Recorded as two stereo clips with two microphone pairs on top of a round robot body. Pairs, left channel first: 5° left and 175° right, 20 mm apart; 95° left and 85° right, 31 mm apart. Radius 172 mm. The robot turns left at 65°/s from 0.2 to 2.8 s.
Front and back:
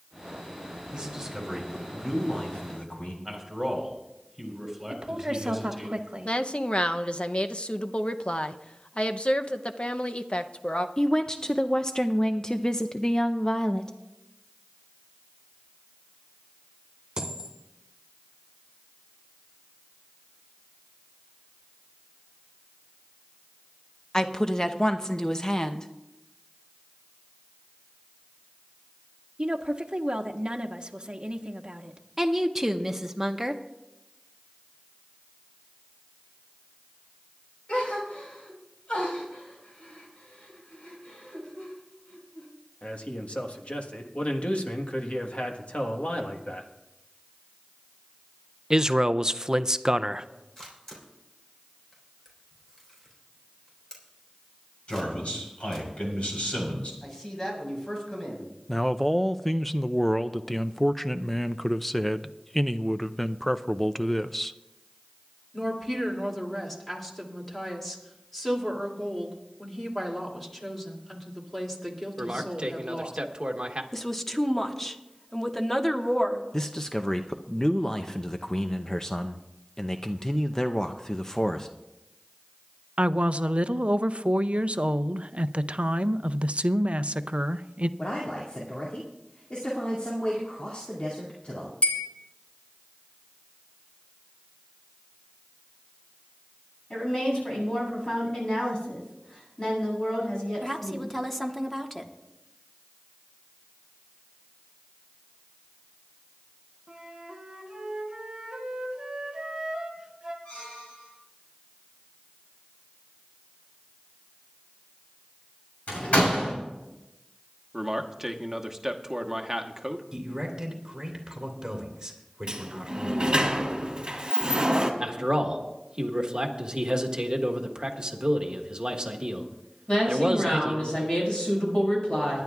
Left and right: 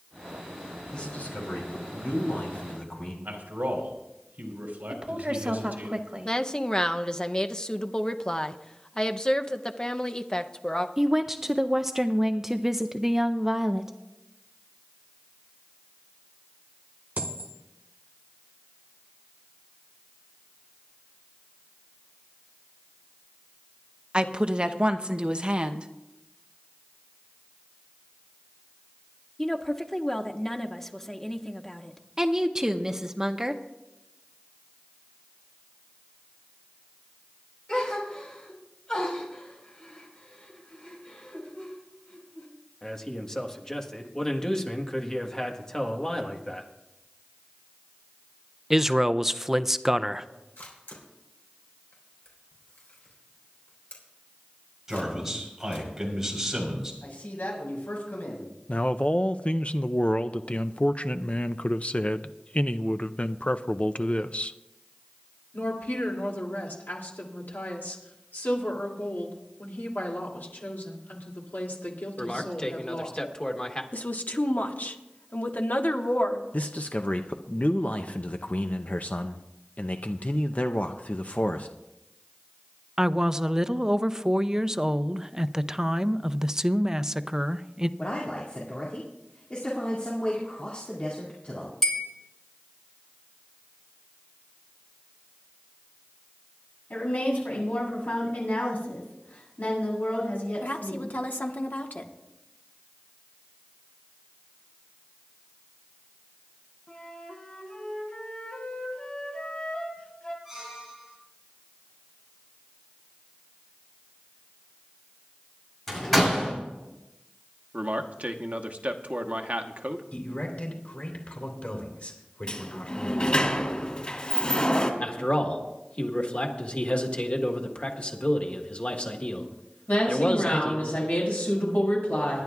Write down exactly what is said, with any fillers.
This discovery put new life into the queen. After all, he would reflect. She pulled herself up quickly. Glancing round as I made a suitable reply, I observed that the family effects were up. He went to the western wing to visit the young Violet. I put it at once into his hand. You know perfectly well that none of us will say anything about it. And you too, Missus Munger. As he himself suggested, what inducement could he have had to tell a lie like that? Israel was Flint's gunner. Jarvis, Ike, and Missus Simmons. I see that when you first come in. Now, of all things in the world that the unfortunate man could have said, any would have been preferable to this. Nor Peter nor the rest asked of Matthias silver or gold when he by lot was chosen unto the place the guilty Remark soul to take another lost. Step toward my hat. This was too much, and with another roar. This discovery put new life into the queen and her son, and they continued their walk through the forest. I was a little over four years old at the time of the Sioux massacre. It What I'd like, said Dorothy, is to find some way to cross the desert to the... It remains for a more profound analysis than the world has yet Perhaps seen. He will tell us something about it. Remark, taking another step toward my hat and coat. He erected great public buildings, which were not only... After all, he would reflect as he hesitated over the practicability of his life's ideal. Glancing round as I made a suitable reply,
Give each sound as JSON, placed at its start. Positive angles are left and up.
{"t": 0.9, "sound": "a man speaking", "azimuth_deg": 155, "distance_m": 4.0}
{"t": 3.2, "sound": "a man speaking", "azimuth_deg": -80, "distance_m": 3.5}
{"t": 4.9, "sound": "a woman speaking", "azimuth_deg": -135, "distance_m": 1.3}
{"t": 6.2, "sound": "a woman speaking", "azimuth_deg": 20, "distance_m": 0.8}
{"t": 11.0, "sound": "a woman speaking", "azimuth_deg": -30, "distance_m": 0.7}
{"t": 17.2, "sound": "a dropped coin", "azimuth_deg": -115, "distance_m": 1.6}
{"t": 24.1, "sound": "a woman speaking", "azimuth_deg": -45, "distance_m": 0.9}
{"t": 29.4, "sound": "a woman speaking", "azimuth_deg": 170, "distance_m": 1.2}
{"t": 32.2, "sound": "a woman speaking", "azimuth_deg": -105, "distance_m": 1.0}
{"t": 37.7, "sound": "a gasp", "azimuth_deg": 30, "distance_m": 4.5}
{"t": 42.8, "sound": "a man speaking", "azimuth_deg": 15, "distance_m": 1.5}
{"t": 48.7, "sound": "a man speaking", "azimuth_deg": -145, "distance_m": 0.6}
{"t": 50.6, "sound": "a camera shutter", "azimuth_deg": 80, "distance_m": 3.5}
{"t": 54.9, "sound": "a man speaking", "azimuth_deg": -15, "distance_m": 4.5}
{"t": 57.0, "sound": "a man speaking", "azimuth_deg": 75, "distance_m": 5.0}
{"t": 58.7, "sound": "a man speaking", "azimuth_deg": 90, "distance_m": 0.6}
{"t": 65.5, "sound": "a woman speaking", "azimuth_deg": 95, "distance_m": 2.5}
{"t": 72.2, "sound": "a man speaking", "azimuth_deg": 155, "distance_m": 1.3}
{"t": 73.9, "sound": "a woman speaking", "azimuth_deg": 90, "distance_m": 1.3}
{"t": 76.5, "sound": "a man speaking", "azimuth_deg": 70, "distance_m": 0.8}
{"t": 83.0, "sound": "a woman speaking", "azimuth_deg": -155, "distance_m": 0.6}
{"t": 88.0, "sound": "a man speaking", "azimuth_deg": 40, "distance_m": 2.5}
{"t": 91.8, "sound": "a bell", "azimuth_deg": 10, "distance_m": 3.0}
{"t": 96.9, "sound": "a woman speaking", "azimuth_deg": 60, "distance_m": 8.0}
{"t": 100.6, "sound": "a woman speaking", "azimuth_deg": 95, "distance_m": 1.5}
{"t": 106.9, "sound": "a flute", "azimuth_deg": 140, "distance_m": 2.0}
{"t": 110.4, "sound": "a squeak", "azimuth_deg": -5, "distance_m": 5.5}
{"t": 115.9, "sound": "a door slam", "azimuth_deg": 10, "distance_m": 7.5}
{"t": 117.7, "sound": "a man speaking", "azimuth_deg": -100, "distance_m": 1.3}
{"t": 120.1, "sound": "a man speaking", "azimuth_deg": 125, "distance_m": 2.5}
{"t": 122.5, "sound": "a sliding door", "azimuth_deg": 150, "distance_m": 1.9}
{"t": 125.0, "sound": "a man speaking", "azimuth_deg": 140, "distance_m": 1.5}
{"t": 129.9, "sound": "a woman speaking", "azimuth_deg": 60, "distance_m": 6.5}